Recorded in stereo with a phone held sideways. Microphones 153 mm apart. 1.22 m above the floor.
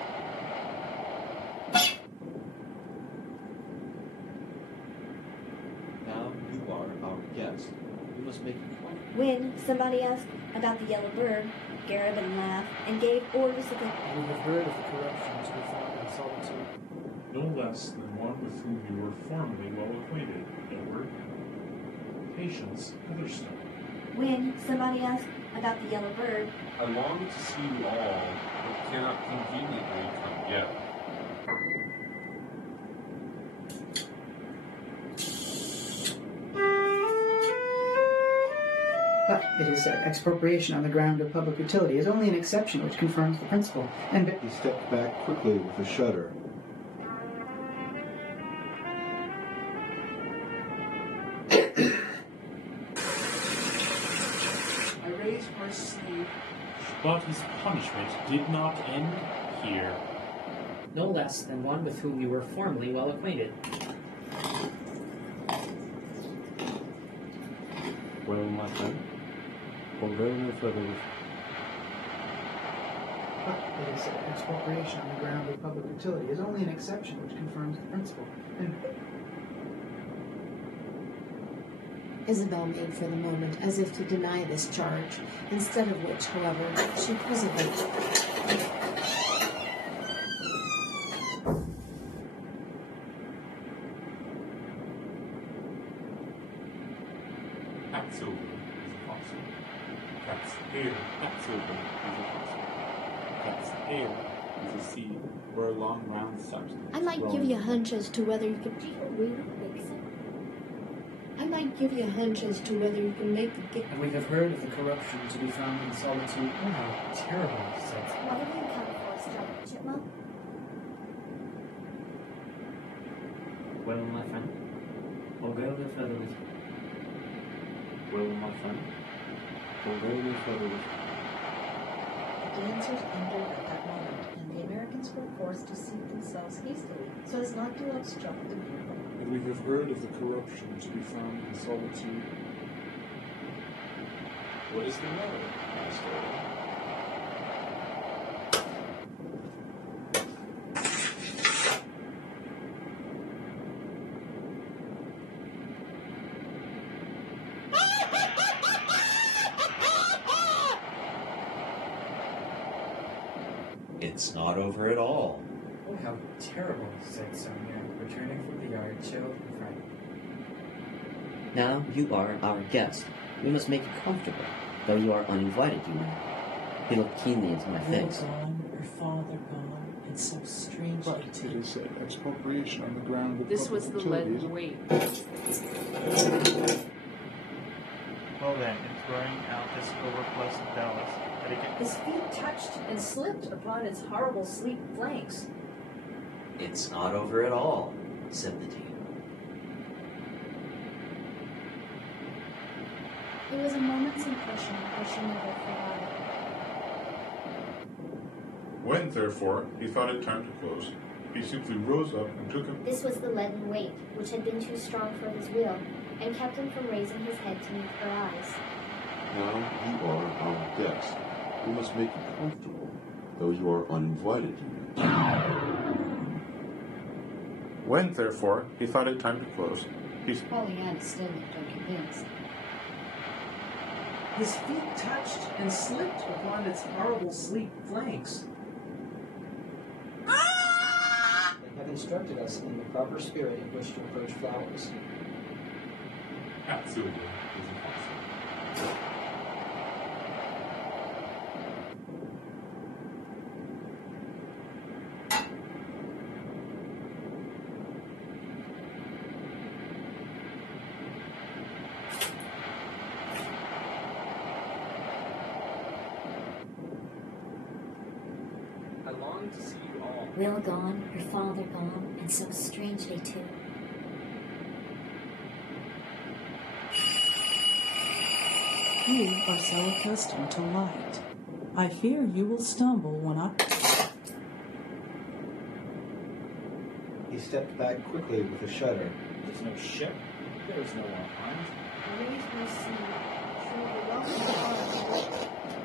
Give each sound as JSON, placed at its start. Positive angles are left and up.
{"t": 1.7, "sound": "a guitar", "side_deg": 30, "distance_m": 1.2}
{"t": 6.0, "sound": "a man speaking", "side_deg": 40, "distance_m": 1.2}
{"t": 9.1, "sound": "a woman speaking", "side_deg": 55, "distance_m": 0.7}
{"t": 14.1, "sound": "a man speaking", "side_deg": -30, "distance_m": 0.5}
{"t": 17.3, "sound": "a man speaking", "side_deg": 80, "distance_m": 1.1}
{"t": 24.1, "sound": "a woman speaking", "side_deg": 20, "distance_m": 2.5}
{"t": 26.8, "sound": "a man speaking", "side_deg": 65, "distance_m": 2.5}
{"t": 31.5, "sound": "a piano", "side_deg": 75, "distance_m": 2.5}
{"t": 33.7, "sound": "a camera shutter", "side_deg": 75, "distance_m": 2.5}
{"t": 36.5, "sound": "a flute", "side_deg": 65, "distance_m": 2.5}
{"t": 39.3, "sound": "a man speaking", "side_deg": 75, "distance_m": 1.3}
{"t": 44.4, "sound": "a man speaking", "side_deg": 10, "distance_m": 1.8}
{"t": 47.0, "sound": "a trumpet", "side_deg": -55, "distance_m": 0.8}
{"t": 51.5, "sound": "throat clearing", "side_deg": 50, "distance_m": 1.3}
{"t": 53.0, "sound": "a running tap", "side_deg": -15, "distance_m": 0.6}
{"t": 55.0, "sound": "a woman speaking", "side_deg": 35, "distance_m": 2.0}
{"t": 57.0, "sound": "a man speaking", "side_deg": 50, "distance_m": 0.8}
{"t": 60.9, "sound": "a man speaking", "side_deg": -75, "distance_m": 0.7}
{"t": 63.6, "sound": "chewing", "side_deg": -10, "distance_m": 1.0}
{"t": 68.3, "sound": "a man speaking", "side_deg": 35, "distance_m": 0.6}
{"t": 73.5, "sound": "a man speaking", "side_deg": 20, "distance_m": 1.4}
{"t": 78.8, "sound": "a cowbell", "side_deg": -15, "distance_m": 0.6}
{"t": 82.3, "sound": "a woman speaking", "side_deg": 75, "distance_m": 0.7}
{"t": 86.8, "sound": "a squeak", "side_deg": 20, "distance_m": 2.0}
{"t": 91.5, "sound": "an explosion", "side_deg": 60, "distance_m": 2.5}
{"t": 97.9, "sound": "a man speaking", "side_deg": 25, "distance_m": 2.0}
{"t": 101.2, "sound": "a man speaking", "side_deg": -45, "distance_m": 0.5}
{"t": 106.9, "sound": "a woman speaking", "side_deg": 0, "distance_m": 0.5}
{"t": 108.8, "sound": "a woman speaking", "side_deg": 75, "distance_m": 1.5}
{"t": 111.4, "sound": "a woman speaking", "side_deg": -50, "distance_m": 0.8}
{"t": 113.9, "sound": "a man speaking", "side_deg": 65, "distance_m": 1.2}
{"t": 116.6, "sound": "a man speaking", "side_deg": 85, "distance_m": 2.0}
{"t": 118.2, "sound": "a woman speaking", "side_deg": 55, "distance_m": 1.9}
{"t": 123.8, "sound": "a man speaking", "side_deg": 75, "distance_m": 1.8}
{"t": 128.1, "sound": "a man speaking", "side_deg": 65, "distance_m": 1.1}
{"t": 132.4, "sound": "a woman speaking", "side_deg": 60, "distance_m": 2.0}
{"t": 139.2, "sound": "a man speaking", "side_deg": 60, "distance_m": 1.2}
{"t": 144.7, "sound": "a man speaking", "side_deg": 55, "distance_m": 1.1}
{"t": 148.5, "sound": "hammering", "side_deg": 25, "distance_m": 1.6}
{"t": 150.8, "sound": "tearing paper", "side_deg": 70, "distance_m": 1.3}
{"t": 157.7, "sound": "laughter", "side_deg": 45, "distance_m": 0.5}
{"t": 164.0, "sound": "a man speaking", "side_deg": -60, "distance_m": 0.8}
{"t": 165.8, "sound": "a man speaking", "side_deg": 65, "distance_m": 2.5}
{"t": 171.5, "sound": "a man speaking", "side_deg": 70, "distance_m": 0.7}
{"t": 177.8, "sound": "a woman speaking", "side_deg": 75, "distance_m": 2.5}
{"t": 181.1, "sound": "a man speaking", "side_deg": -45, "distance_m": 0.5}
{"t": 183.5, "sound": "a woman speaking", "side_deg": 5, "distance_m": 0.6}
{"t": 184.9, "sound": "dripping", "side_deg": 25, "distance_m": 1.6}
{"t": 188.4, "sound": "a man speaking", "side_deg": -15, "distance_m": 0.8}
{"t": 191.8, "sound": "a woman speaking", "side_deg": 60, "distance_m": 2.0}
{"t": 196.6, "sound": "a man speaking", "side_deg": 20, "distance_m": 1.5}
{"t": 203.5, "sound": "a woman speaking", "side_deg": 20, "distance_m": 0.9}
{"t": 208.8, "sound": "a man speaking", "side_deg": 85, "distance_m": 1.4}
{"t": 212.8, "sound": "a woman speaking", "side_deg": 50, "distance_m": 1.4}
{"t": 219.3, "sound": "a man speaking", "side_deg": 30, "distance_m": 0.8}
{"t": 225.0, "sound": "a whoosh", "side_deg": 35, "distance_m": 0.6}
{"t": 227.9, "sound": "a man speaking", "side_deg": -20, "distance_m": 0.6}
{"t": 230.5, "sound": "a woman speaking", "side_deg": -50, "distance_m": 0.9}
{"t": 234.4, "sound": "a woman speaking", "side_deg": 70, "distance_m": 2.5}
{"t": 240.3, "sound": "a scream", "side_deg": 25, "distance_m": 0.7}
{"t": 241.6, "sound": "a man speaking", "side_deg": 55, "distance_m": 2.0}
{"t": 246.7, "sound": "a man speaking", "side_deg": 80, "distance_m": 1.8}
{"t": 248.8, "sound": "a gunshot", "side_deg": 60, "distance_m": 2.5}
{"t": 255.3, "sound": "dishes clattering", "side_deg": 75, "distance_m": 2.5}
{"t": 262.1, "sound": "crushing", "side_deg": 50, "distance_m": 0.9}
{"t": 269.1, "sound": "a man speaking", "side_deg": 65, "distance_m": 2.5}
{"t": 270.4, "sound": "a woman speaking", "side_deg": 65, "distance_m": 0.9}
{"t": 276.9, "sound": "a phone ringing", "side_deg": 50, "distance_m": 0.5}
{"t": 279.1, "sound": "a woman speaking", "side_deg": 40, "distance_m": 0.6}
{"t": 283.6, "sound": "a crack", "side_deg": 85, "distance_m": 1.4}
{"t": 287.3, "sound": "a man speaking", "side_deg": 60, "distance_m": 1.4}
{"t": 289.4, "sound": "a man speaking", "side_deg": 45, "distance_m": 1.6}
{"t": 292.1, "sound": "a woman speaking", "side_deg": 85, "distance_m": 1.2}
{"t": 294.2, "sound": "a zipper", "side_deg": -20, "distance_m": 0.6}